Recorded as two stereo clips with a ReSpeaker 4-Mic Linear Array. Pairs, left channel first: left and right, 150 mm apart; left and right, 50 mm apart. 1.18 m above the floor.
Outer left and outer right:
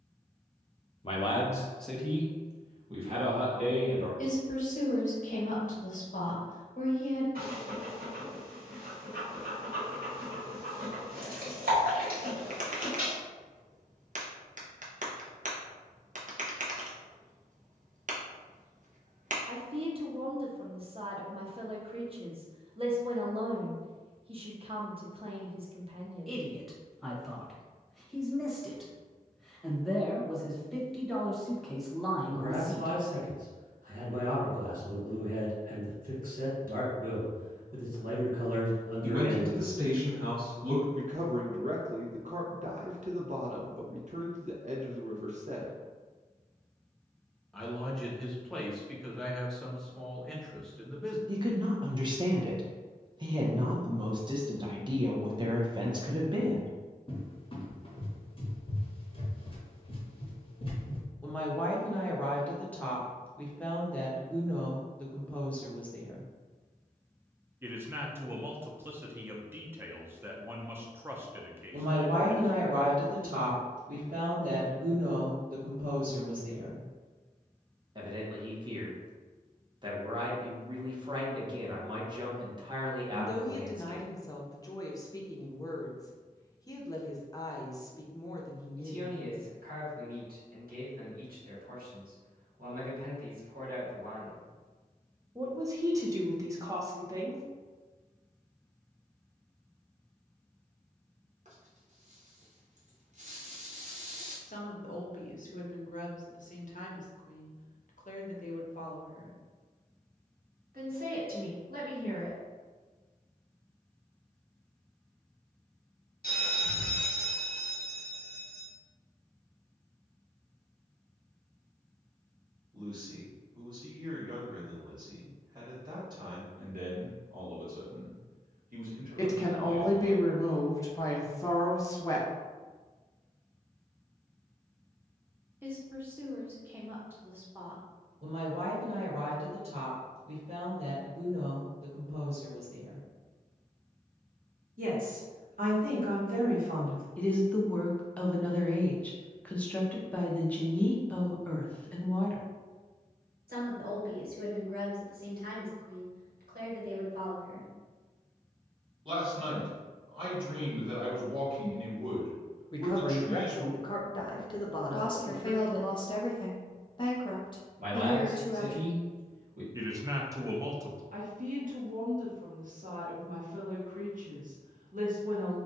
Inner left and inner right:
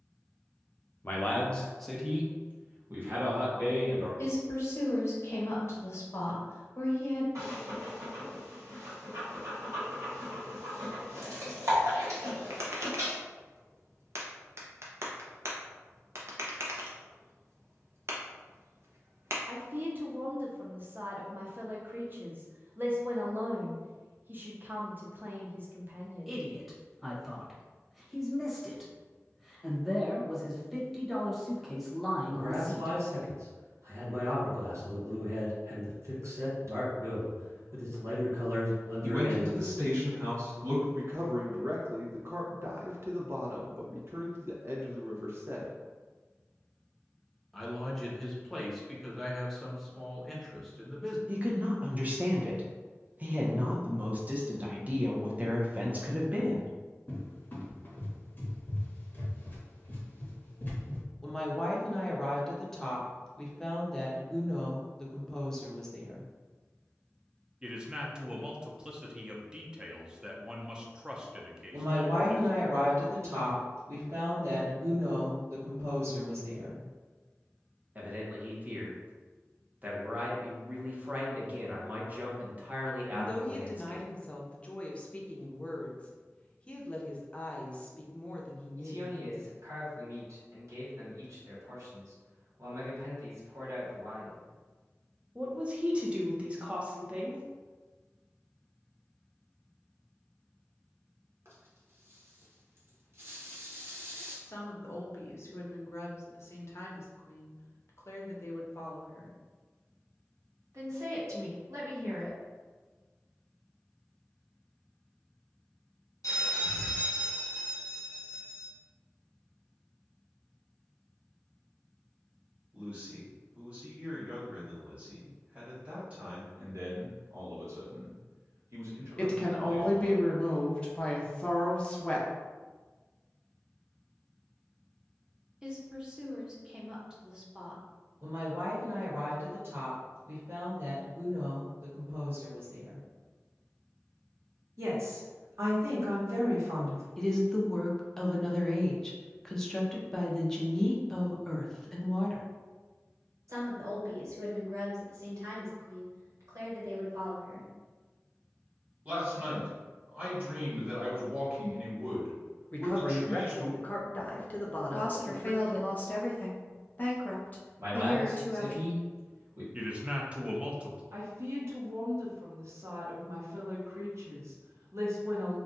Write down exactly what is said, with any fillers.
"My lads," said he, "we've had a hot day and are—" His pursuers came up to the spot where he had I feared to wander from the sight of my fellow creatures, lest when alone he should come to claim his companion. Idiot, I thought. He's missed it. And there was his fifty dollar suitcase lying on the seat. For half five seconds, I had my opera glass on the blue head and the thick-set dark bill with its lighter-colored underbelly. He went into the station house, looked... Recovering directly, the cart dived to the bottom, but returned to the edge of the river steady. I lodge in his place because I have some small interest in the business. He could not understand it. He had not the most distant idea what their offense could have been. When my wife and I arrived at the top, we found that Gounod, the composer, was there. It is not to a multiplicity of details that one must trust in a case When my like wife this. and I arrived at the top, we found that Gounod, the composer, was there. Evidently he feared that were I to be really frightened again, I might jump entirely out Although of the landscape. Although he had denied himself the joy of speaking in words, he had let his eyes speak more than he knew. Tionius carved the meat and gave them each their portions, while Megapenthes poured out the wine. What was he to do with these costly things? Some of the Olpies, who had been grubs at the same time as the queen, declared that they would follow her. Then say it to me. Let me hear it. Lucy, who was a year younger than Lizzie, had at that time... And then, all of a sudden, he was interrupted. It can only be removed by a thorough sweat. His pursuers came up to the spot. When my wife and I arrived at the top, we found that Gounod, the composer, was there. Yes, I think I'm very fond of... It is the work of another age, constructed by the genii of earth and water. Some of the Olpies, who had been grubs at the same time as the queen, declared that they would follow her. Last night, I dreamed that I was walking in a wood. Recovering directly, were... the cart dived to the bottom. Lost or failed and lost everything. Bankrupt. My a lads, year or two said after. he, we... It is not to a multiple. I feared to wander from the sight of my fellow creatures, lest when a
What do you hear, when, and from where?
1.0 s a man speaking: 40° left (ahead or behind), 0.7 m; by 4.1 s 55° right (ahead or behind), 1.4 m
4.2 s a woman speaking: 55° left (ahead or behind), 1.0 m
7.3 s breathing: 85° right, 1.2 m
12.5 s tapping: 60° right (ahead or behind), 0.6 m
19.5 s a woman speaking: 40° right (ahead or behind), 0.7 m
26.3 s a man speaking: centre (ahead or behind), 0.9 m
32.3 s a man speaking: 70° right (ahead or behind), 1.6 m
39.0 s a man speaking: 75° right (ahead or behind), 1.6 m
40.9 s a man speaking: 50° right (ahead or behind), 0.7 m
47.5 s a man speaking: 5° left (ahead or behind), 0.8 m
51.3 s a woman speaking: 30° right (ahead or behind), 0.6 m
57.1 s a cupboard door: 40° left (ahead or behind), 0.8 m
61.2 s a woman speaking: 10° left (ahead or behind), 0.7 m
67.6 s a man speaking: 15° right (ahead or behind), 0.6 m
71.7 s a woman speaking: 70° right (ahead or behind), 1.1 m
78.0 s a man speaking: 30° right (ahead or behind), 0.8 m
83.1 s a woman speaking: 25° left (ahead or behind), 0.6 m
88.8 s a man speaking: 75° right (ahead or behind), 1.4 m
95.3 s a woman speaking: 25° right (ahead or behind), 0.7 m
101.5 s a rattle: 55° right (ahead or behind), 1.0 m
104.5 s a woman speaking: 60° left (ahead or behind), 0.7 m
110.7 s a woman speaking: 85° right, 1.5 m
116.2 s a bell: 80° left, 0.9 m
122.7 s a man speaking: 30° right (ahead or behind), 1.4 m
126.6 s a man speaking: 70° right (ahead or behind), 1.2 m
129.2 s a woman speaking: 20° left (ahead or behind), 0.6 m
135.6 s a woman speaking: 15° right (ahead or behind), 0.8 m
138.2 s a woman speaking: 45° right (ahead or behind), 0.9 m
144.8 s a woman speaking: 65° right (ahead or behind), 1.2 m
147.2 s a woman speaking: 10° left (ahead or behind), 0.5 m
153.5 s a woman speaking: 80° right, 1.4 m
159.1 s a man speaking: 35° right (ahead or behind), 1.4 m
162.7 s a man speaking: 30° left (ahead or behind), 0.7 m
164.9 s a woman speaking: 30° left (ahead or behind), 0.9 m
167.8 s a man speaking: 60° right (ahead or behind), 1.1 m
169.7 s a man speaking: 25° right (ahead or behind), 0.5 m
171.1 s a woman speaking: 60° right (ahead or behind), 0.9 m